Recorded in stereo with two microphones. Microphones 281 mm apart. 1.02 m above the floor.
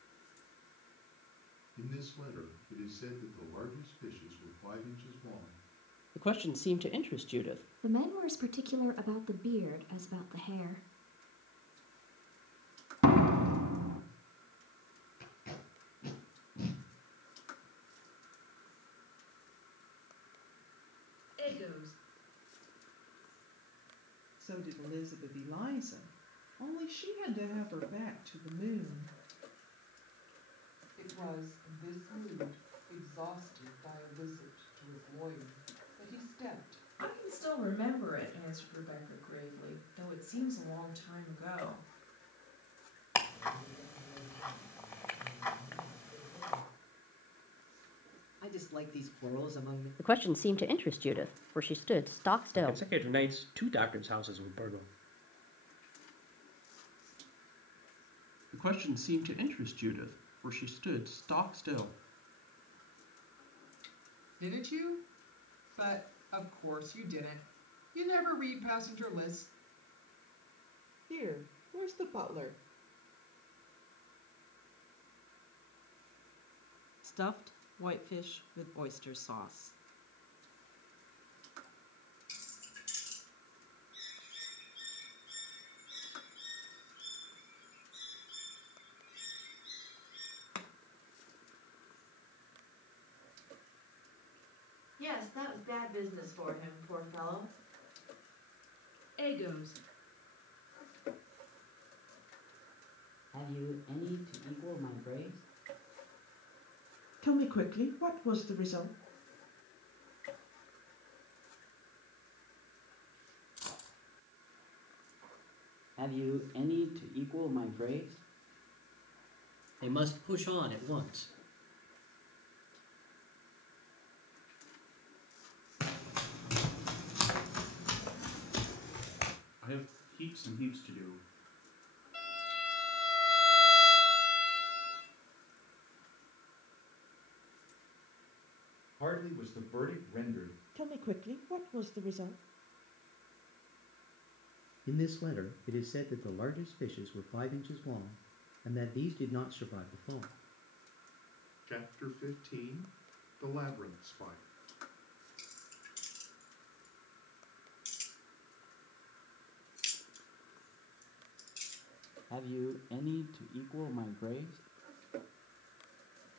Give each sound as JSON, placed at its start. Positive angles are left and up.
{"t": 1.8, "sound": "a man speaking", "side_deg": 65, "distance_m": 6.5}
{"t": 6.2, "sound": "a woman speaking", "side_deg": 20, "distance_m": 0.9}
{"t": 7.8, "sound": "a woman speaking", "side_deg": -65, "distance_m": 1.4}
{"t": 13.0, "sound": "a door slam", "side_deg": -85, "distance_m": 1.2}
{"t": 15.2, "sound": "tape being pulled", "side_deg": 30, "distance_m": 3.5}
{"t": 21.4, "sound": "a woman speaking", "side_deg": 45, "distance_m": 3.0}
{"t": 24.4, "sound": "a woman speaking", "side_deg": -35, "distance_m": 1.7}
{"t": 31.0, "sound": "a woman speaking", "side_deg": 10, "distance_m": 5.5}
{"t": 37.0, "sound": "a woman speaking", "side_deg": 85, "distance_m": 6.0}
{"t": 43.1, "sound": "ticking", "side_deg": 10, "distance_m": 1.5}
{"t": 48.4, "sound": "a man speaking", "side_deg": 65, "distance_m": 2.0}
{"t": 50.0, "sound": "a woman speaking", "side_deg": 5, "distance_m": 0.5}
{"t": 52.5, "sound": "a man speaking", "side_deg": -40, "distance_m": 1.2}
{"t": 58.5, "sound": "a woman speaking", "side_deg": -65, "distance_m": 1.6}
{"t": 64.4, "sound": "a woman speaking", "side_deg": -85, "distance_m": 2.0}
{"t": 71.1, "sound": "a woman speaking", "side_deg": -20, "distance_m": 1.1}
{"t": 77.0, "sound": "a woman speaking", "side_deg": 70, "distance_m": 0.9}
{"t": 82.3, "sound": "keys jangling", "side_deg": -10, "distance_m": 4.0}
{"t": 83.9, "sound": "a bird", "side_deg": 75, "distance_m": 3.0}
{"t": 90.5, "sound": "chopping", "side_deg": 75, "distance_m": 1.1}
{"t": 95.0, "sound": "a woman speaking", "side_deg": 75, "distance_m": 7.5}
{"t": 99.2, "sound": "a woman speaking", "side_deg": 75, "distance_m": 2.0}
{"t": 103.3, "sound": "a man speaking", "side_deg": 15, "distance_m": 3.5}
{"t": 107.2, "sound": "a woman speaking", "side_deg": 65, "distance_m": 1.6}
{"t": 113.6, "sound": "a dropped coin", "side_deg": -50, "distance_m": 2.5}
{"t": 116.0, "sound": "a man speaking", "side_deg": -20, "distance_m": 3.0}
{"t": 119.8, "sound": "a man speaking", "side_deg": -45, "distance_m": 1.9}
{"t": 125.8, "sound": "running footsteps", "side_deg": 65, "distance_m": 3.0}
{"t": 129.6, "sound": "a man speaking", "side_deg": 70, "distance_m": 2.0}
{"t": 132.1, "sound": "a violin", "side_deg": 65, "distance_m": 6.5}
{"t": 139.0, "sound": "a man speaking", "side_deg": 45, "distance_m": 2.5}
{"t": 140.8, "sound": "a woman speaking", "side_deg": -25, "distance_m": 0.8}
{"t": 144.9, "sound": "a man speaking", "side_deg": 45, "distance_m": 1.0}
{"t": 151.7, "sound": "a man speaking", "side_deg": 50, "distance_m": 2.5}
{"t": 155.4, "sound": "keys jangling", "side_deg": 85, "distance_m": 1.8}
{"t": 162.3, "sound": "a man speaking", "side_deg": 15, "distance_m": 0.8}